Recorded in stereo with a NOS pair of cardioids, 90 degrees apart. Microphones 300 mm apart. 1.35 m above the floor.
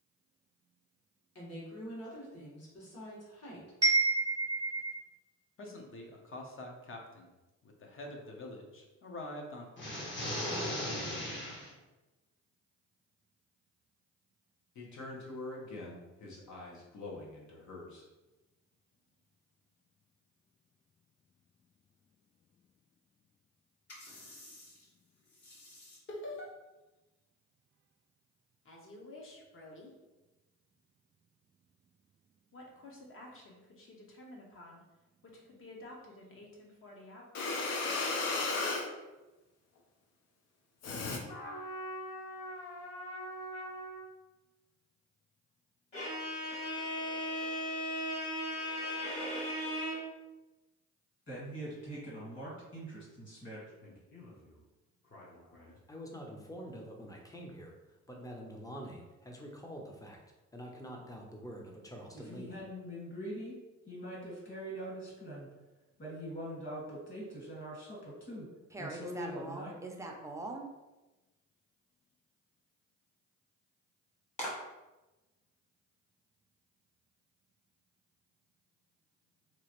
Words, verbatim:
And they grew in other things besides height. Presently, a Cossack captain, with the head of the village, arrived on... He turned to her again, his eyes glowing into hers. As you wish, Brody. What course of action could she determine upon, which could be adopted in eight and forty hours? Then he had taken a marked interest in Smerch. And ill of you, cried Margaret. I was not informed of it when I came here, but Madame Delaunay has recalled the fact, and I cannot doubt the word of a Charleston lady. If he hadn't been greedy, he might have carried out his plan. But he wanted our potatoes and our supper too. Perry, so is that all? Night. Is that all?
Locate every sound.
1.4 s a woman speaking: 55° left, 1.6 m
3.8 s a chime: 10° right, 0.7 m
5.6 s a man speaking: 45° left, 0.7 m
9.8 s an explosion: 40° left, 1.1 m
14.8 s a man speaking: 70° left, 1.1 m
23.9 s a running tap: 55° left, 1.3 m
26.1 s laughter: 40° left, 1.0 m
28.6 s a woman speaking: 45° left, 0.9 m
32.5 s a woman speaking: 45° left, 0.9 m
37.4 s breathing: 55° left, 0.6 m
41.3 s a trumpet: 60° left, 0.8 m
45.9 s a violin: 45° left, 1.9 m
51.3 s a man speaking: 40° left, 2.0 m
53.8 s a man speaking: 30° left, 0.8 m
55.9 s a man speaking: 10° left, 0.6 m
62.1 s a woman speaking: 40° left, 2.0 m
68.7 s a woman speaking: 10° right, 0.5 m
74.4 s a clap: 20° left, 1.1 m